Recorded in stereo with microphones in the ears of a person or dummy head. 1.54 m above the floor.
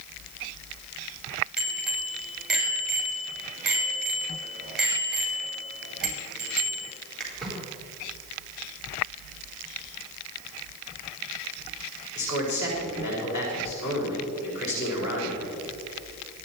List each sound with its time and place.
1.6 s a bicycle bell: 5° right (ahead or behind), 5.5 m
7.2 s a splash: centre (ahead or behind), 4.5 m
12.2 s a man speaking: 60° left (ahead or behind), 5.5 m